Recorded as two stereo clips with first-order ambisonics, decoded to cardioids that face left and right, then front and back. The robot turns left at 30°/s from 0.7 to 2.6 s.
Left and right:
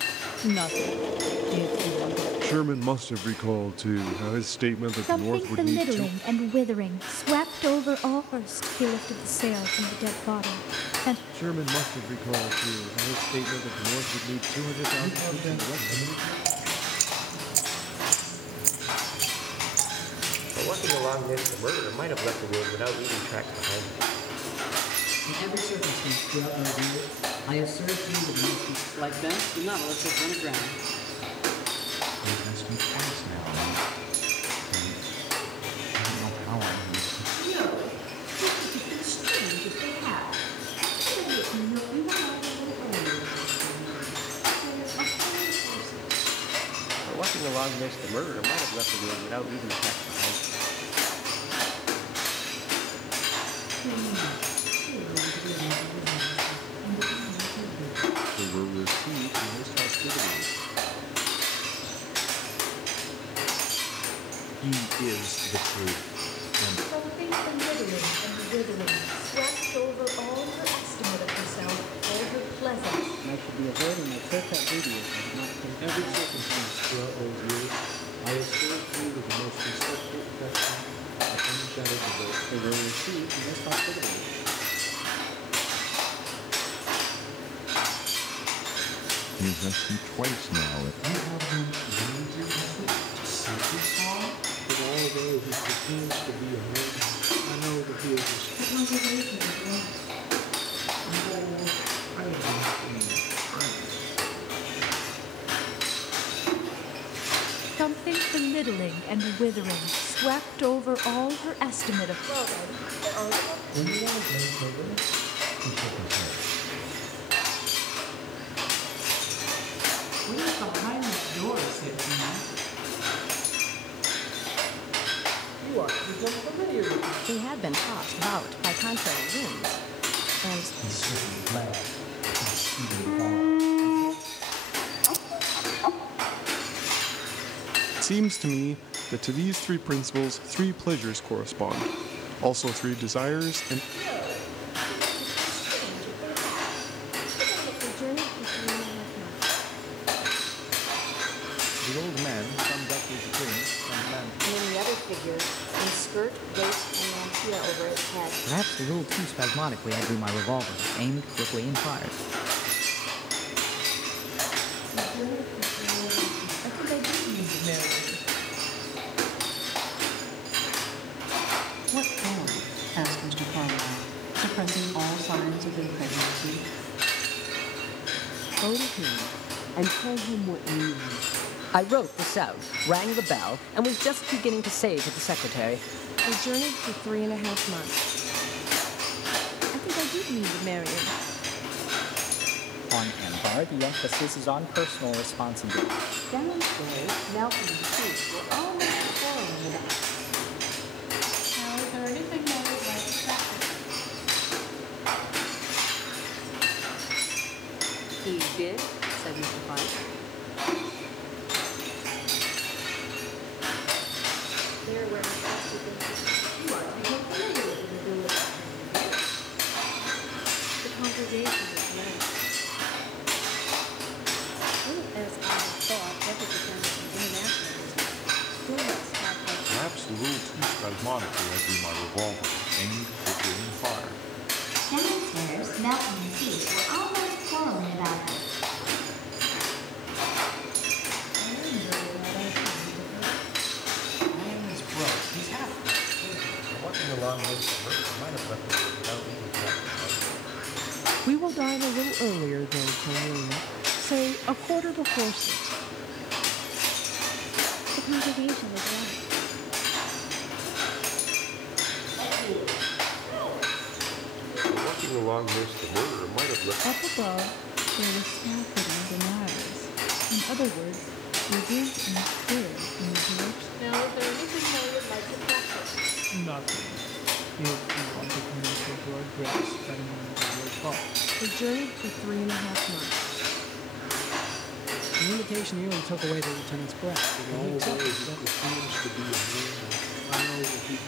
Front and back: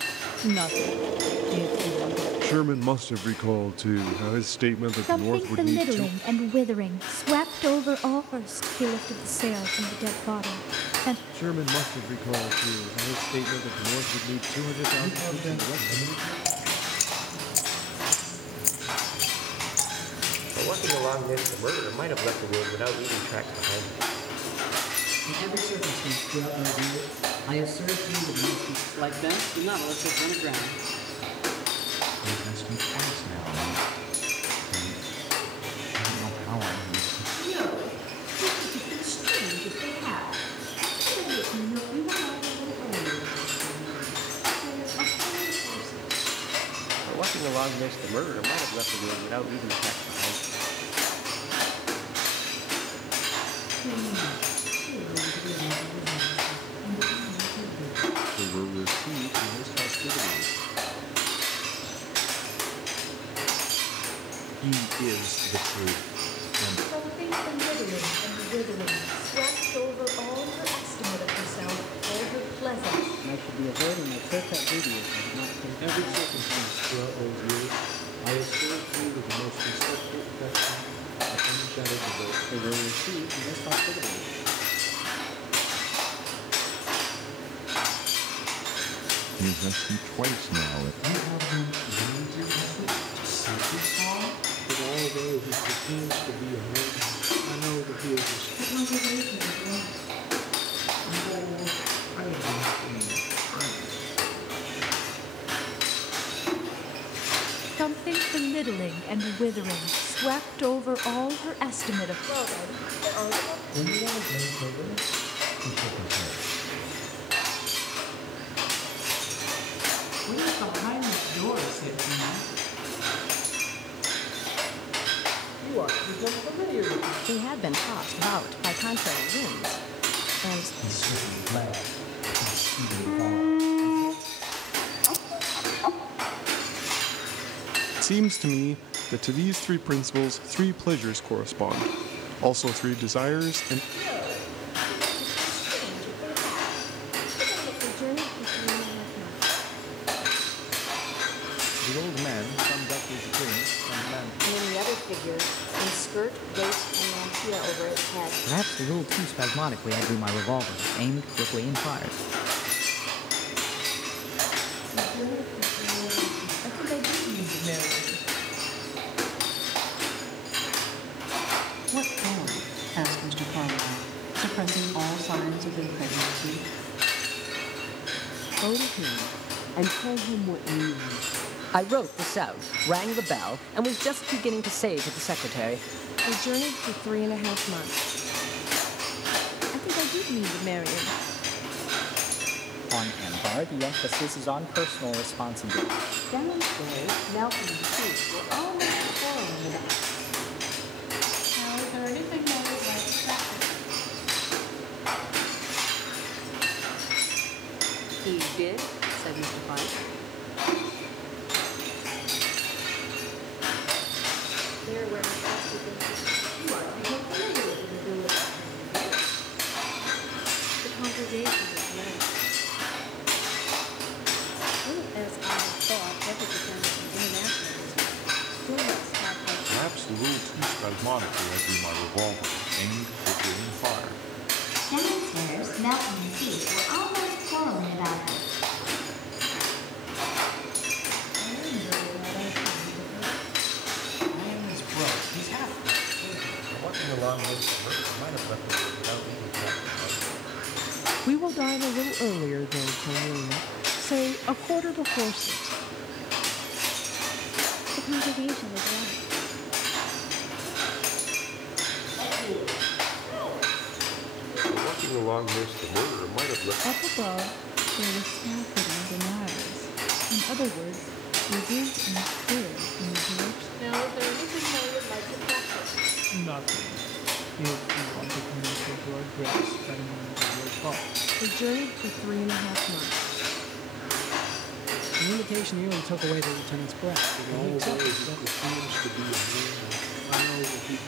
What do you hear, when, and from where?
0.4 s a woman speaking: 135° left, 0.7 m; by 2.3 s 85° left, 0.7 m
2.4 s a man speaking: 150° right, 0.6 m; by 6.1 s 155° right, 0.6 m
5.1 s a woman speaking: 135° right, 0.6 m
8.3 s a woman speaking: 110° left, 1.2 m
11.3 s a man speaking: 5° right, 0.6 m
15.0 s a man speaking: 120° right, 3 m
16.4 s dripping: 60° right, 5.5 m
20.6 s a man speaking: 140° right, 3 m
25.2 s a man speaking: 120° left, 7.5 m
29.0 s a man speaking: 175° right, 2.5 m
32.2 s a man speaking: 115° right, 5.5 m
37.4 s a woman speaking: 105° right, 8.5 m
41.9 s a woman speaking: 105° right, 6 m
47.1 s a man speaking: 170° right, 1.5 m
53.8 s a woman speaking: 60° right, 8.5 m
58.4 s a man speaking: 95° right, 1.0 m
64.6 s a man speaking: 150° left, 1.5 m
66.9 s a woman speaking: 65° left, 3 m
73.2 s a man speaking: 55° right, 1.3 m
75.7 s a man speaking: 150° right, 2.5 m
82.5 s a man speaking: 85° right, 1.7 m
89.4 s a man speaking: 150° left, 0.6 m
91.0 s a man speaking: 25° right, 6 m
94.7 s a man speaking: 120° right, 2.5 m
98.6 s a woman speaking: 60° left, 7 m
101.0 s a man speaking: 50° right, 7 m
107.8 s a woman speaking: 65° left, 1.2 m
112.3 s a woman speaking: 35° right, 3 m
113.7 s a man speaking: 65° right, 3.5 m
120.3 s a woman speaking: 25° right, 8.5 m
125.6 s a woman speaking: 50° right, 3.5 m
127.3 s a woman speaking: 15° right, 0.6 m
130.8 s a man speaking: straight ahead, 5.5 m
133.1 s a shout: 55° left, 2.0 m
135.0 s scissors: 65° right, 0.6 m
138.0 s a man speaking: 155° right, 0.5 m
143.9 s a woman speaking: 45° right, 4.5 m
147.8 s a woman speaking: 155° left, 1.5 m
151.8 s a man speaking: 10° right, 0.8 m
154.4 s a woman speaking: 50° right, 2.5 m
158.5 s a man speaking: 10° right, 0.8 m
164.9 s a woman speaking: 45° left, 6 m
166.6 s a woman speaking: 90° right, 4.5 m
171.9 s a woman speaking: 130° right, 5.5 m
178.6 s a woman speaking: 35° left, 0.8 m
181.7 s a man speaking: 105° left, 0.6 m
186.3 s a woman speaking: 10° right, 0.7 m
189.7 s a woman speaking: 35° right, 0.8 m
192.9 s a man speaking: 85° left, 1.1 m
196.3 s a woman speaking: 45° right, 3 m
198.8 s breaking glass: 50° right, 6 m
201.6 s a woman speaking: 35° left, 6 m
208.2 s a woman speaking: 165° left, 1.8 m
214.8 s a woman speaking: 110° right, 2.5 m
216.6 s a woman speaking: 90° left, 9 m
220.8 s a woman speaking: 110° left, 3 m
224.8 s a woman speaking: 40° right, 2 m
229.7 s a man speaking: straight behind, 1.7 m
234.9 s a woman speaking: 45° right, 8.5 m
241.4 s a woman speaking: 60° left, 4.5 m
244.3 s a man speaking: 5° left, 6 m
246.7 s a man speaking: 170° left, 4 m
251.3 s a woman speaking: 50° right, 0.8 m
258.0 s a woman speaking: 85° right, 1.2 m
262.2 s a man speaking: 75° right, 8 m
264.7 s a man speaking: 50° right, 2 m
266.8 s a woman speaking: 105° left, 1.4 m
273.8 s a woman speaking: 115° left, 2.5 m
276.3 s a woman speaking: 150° right, 1.0 m
281.4 s a woman speaking: 30° left, 1.3 m
285.2 s a man speaking: 165° right, 1.0 m
287.4 s a man speaking: 155° left, 2.0 m